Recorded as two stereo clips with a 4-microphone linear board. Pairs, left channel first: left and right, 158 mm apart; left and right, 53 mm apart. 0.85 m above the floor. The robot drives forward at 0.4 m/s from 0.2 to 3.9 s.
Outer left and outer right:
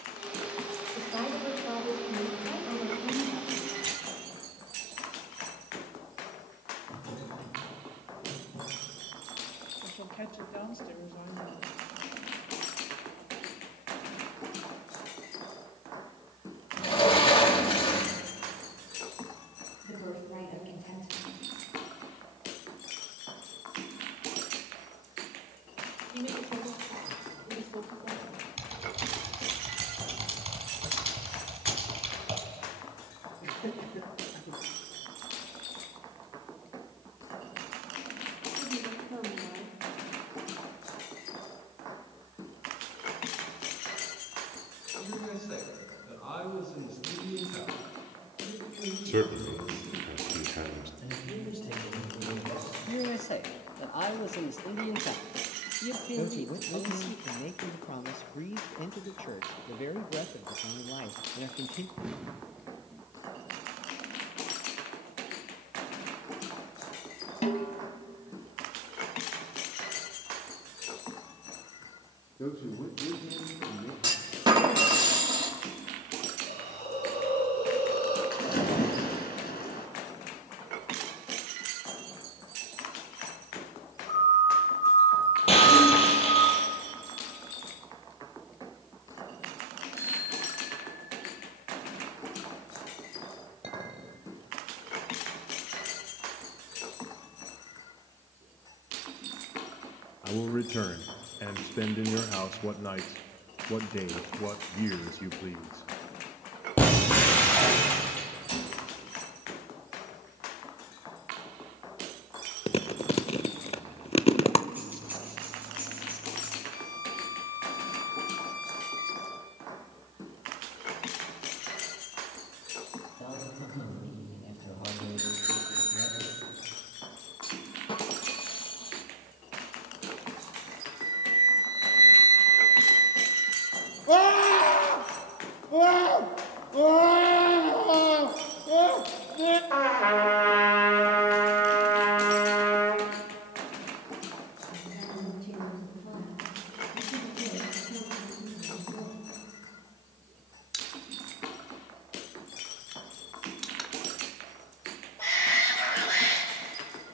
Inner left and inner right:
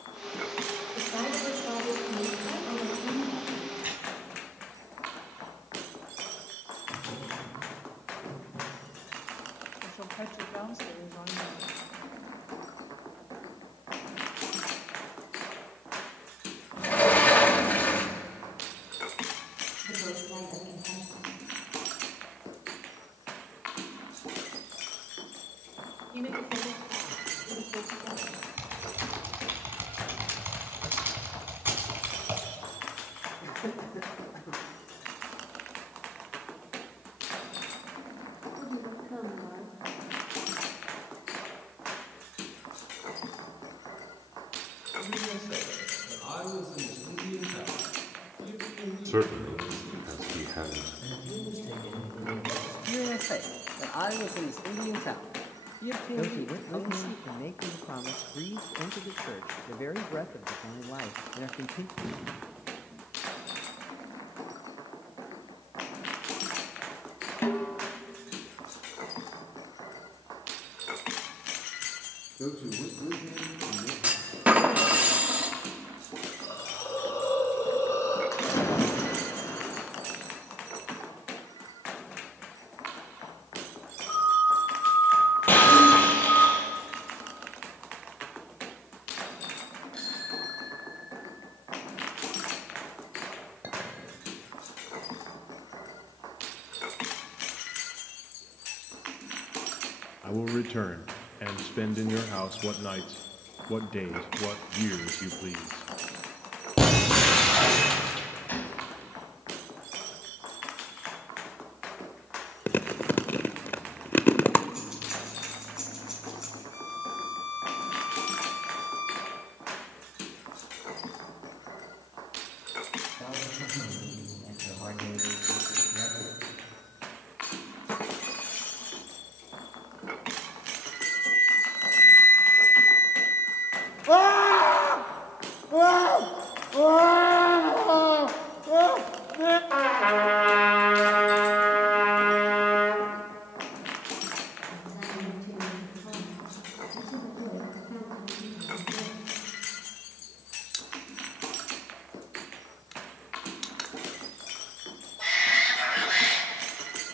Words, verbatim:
The side of a travel canoe right over Cornwall. So head to downstairs on the What did I say? That I was in this Indian town. Certainly, he hadn't. Hear us say that I was in this Indian town. When she went with him in making the promise, breathed into the church the very breath of divine life, and has continued. Those who went with him in making. I will return and spend in your house what nights, what days, what years you please. Thousand times after a hard day's work, never. That sound came from far. A simple voice haunting two thousand years.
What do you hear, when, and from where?
0.9 s a woman speaking: centre (ahead or behind), 4.5 m
3.7 s tearing paper: 30° right (ahead or behind), 3.5 m
6.9 s a drawer: 50° left (ahead or behind), 4 m
9.8 s a woman speaking: 65° left (ahead or behind), 1.5 m
16.8 s a sliding door: 35° left (ahead or behind), 1.7 m
19.8 s a woman speaking: 55° left (ahead or behind), 6.5 m
26.1 s a woman speaking: 40° right (ahead or behind), 3.5 m
28.6 s typing on a keyboard: 40° right (ahead or behind), 2.5 m
33.4 s laughter: 75° left (ahead or behind), 3 m
38.6 s a woman speaking: 20° right (ahead or behind), 2 m
45.0 s a man speaking: 5° left (ahead or behind), 7.5 m
49.0 s a man speaking: 75° right (ahead or behind), 1.9 m
51.0 s a man speaking: 75° left (ahead or behind), 9 m
52.9 s a man speaking: 50° left (ahead or behind), 1.0 m
56.2 s a man speaking: 50° left (ahead or behind), 0.7 m
62.0 s an explosion: 5° right (ahead or behind), 1.0 m
67.4 s a snare drum: 45° left (ahead or behind), 1.8 m
72.4 s a man speaking: 30° left (ahead or behind), 2 m
74.0 s a clunk: 30° right (ahead or behind), 1.8 m
76.4 s a hiss: 85° left, 9.5 m
78.3 s a splash: 75° left (ahead or behind), 3.5 m
84.1 s a siren: 30° left (ahead or behind), 3.5 m; by 86.5 s 40° left (ahead or behind), 4.5 m
85.5 s breaking glass: 40° left (ahead or behind), 4 m
89.9 s a bicycle bell: 20° left (ahead or behind), 7.5 m
93.6 s a clink: 45° right (ahead or behind), 1.9 m
100.2 s a man speaking: 20° left (ahead or behind), 0.6 m
106.8 s breaking glass: 10° left (ahead or behind), 5 m
108.5 s a gunshot: 40° left (ahead or behind), 1.8 m
112.7 s chewing: 40° left (ahead or behind), 0.7 m
114.7 s keys jangling: 10° right (ahead or behind), 6.5 m
116.7 s a violin: 65° left (ahead or behind), 7 m
123.2 s a man speaking: 50° left (ahead or behind), 7 m
125.2 s a bicycle bell: 10° right (ahead or behind), 9 m
127.4 s a clunk: 35° left (ahead or behind), 0.7 m
131.0 s a flute: 45° left (ahead or behind), 0.6 m
134.1 s a scream: 55° left (ahead or behind), 1.4 m
139.7 s a trumpet: 20° left (ahead or behind), 3.5 m
144.7 s a woman speaking: 70° left (ahead or behind), 8 m
150.7 s a pop: centre (ahead or behind), 1.5 m
155.2 s a shout: 15° left (ahead or behind), 3 m